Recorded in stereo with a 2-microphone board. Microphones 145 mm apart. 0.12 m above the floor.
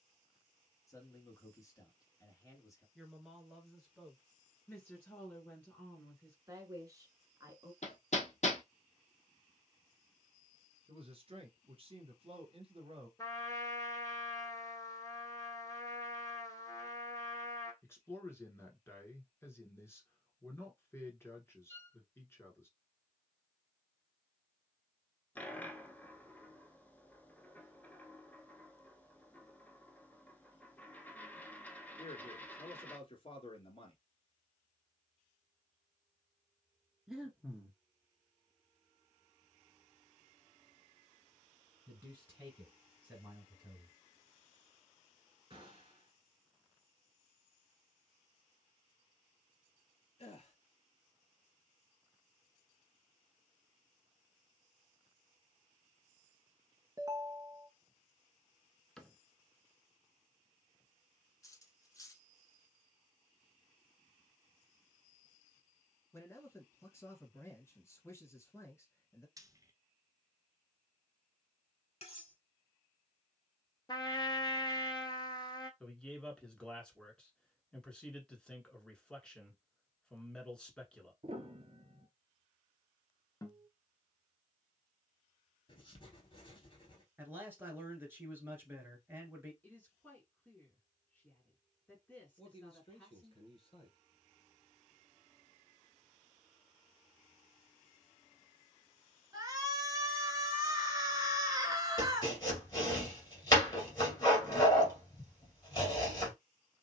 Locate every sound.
0.9 s a man speaking: 25° left (ahead or behind), 1.5 m
3.0 s a woman speaking: centre (ahead or behind), 1.6 m
4.7 s a woman speaking: 15° left (ahead or behind), 1.5 m
6.5 s a woman speaking: 25° right (ahead or behind), 1.3 m
7.8 s hammering: 60° left (ahead or behind), 0.9 m
10.9 s a man speaking: 45° right (ahead or behind), 1.5 m
13.2 s a trumpet: 25° left (ahead or behind), 1.0 m
17.8 s a man speaking: 20° left (ahead or behind), 1.2 m
21.7 s a violin: 20° left (ahead or behind), 0.7 m
25.4 s a dropped coin: 10° left (ahead or behind), 0.8 m
32.0 s a man speaking: 45° left (ahead or behind), 1.5 m
37.1 s breathing: 5° right (ahead or behind), 1.0 m
41.9 s a man speaking: 15° right (ahead or behind), 2.0 m
45.5 s a gunshot: 35° right (ahead or behind), 2 m
50.2 s a gasp: 50° left (ahead or behind), 0.8 m
57.0 s a ringtone: 25° right (ahead or behind), 0.7 m
59.0 s a cupboard door: 5° left (ahead or behind), 0.6 m
61.4 s cutlery clinking: 25° left (ahead or behind), 0.7 m
66.1 s a man speaking: 20° left (ahead or behind), 1.5 m
69.4 s frying: 25° right (ahead or behind), 0.5 m
72.0 s cutlery clinking: 50° left (ahead or behind), 1.6 m
73.9 s a trumpet: 30° left (ahead or behind), 0.6 m
75.8 s a man speaking: 5° left (ahead or behind), 1.3 m
81.2 s a piano: 45° right (ahead or behind), 0.7 m
83.4 s a guitar: 25° left (ahead or behind), 0.8 m
85.7 s writing: 40° left (ahead or behind), 1.6 m
87.2 s a man speaking: 15° right (ahead or behind), 1.5 m
89.6 s a woman speaking: 10° left (ahead or behind), 1.5 m
92.4 s a man speaking: 45° left (ahead or behind), 1.9 m
99.3 s a shout: 25° right (ahead or behind), 1.7 m
102.0 s chopping: 30° left (ahead or behind), 2.0 m